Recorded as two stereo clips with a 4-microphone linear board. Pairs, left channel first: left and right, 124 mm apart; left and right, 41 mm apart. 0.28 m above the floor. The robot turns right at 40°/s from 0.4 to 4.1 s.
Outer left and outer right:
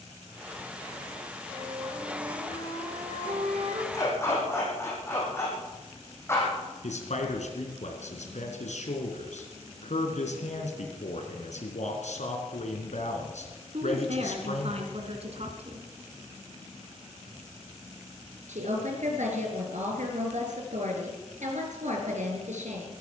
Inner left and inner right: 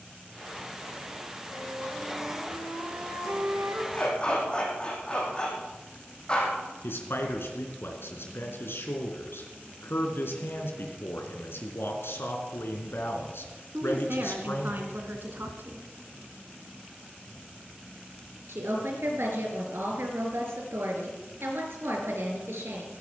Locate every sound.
1.5 s a flute: 155° right, 8.5 m; by 3.8 s 60° right, 8.5 m
3.9 s a dog barking: 25° left (ahead or behind), 6 m; by 6.5 s 20° left (ahead or behind), 6 m
6.8 s a man speaking: 70° left (ahead or behind), 3 m
13.7 s a woman speaking: 55° right (ahead or behind), 3 m
18.5 s a woman speaking: 75° right (ahead or behind), 4.5 m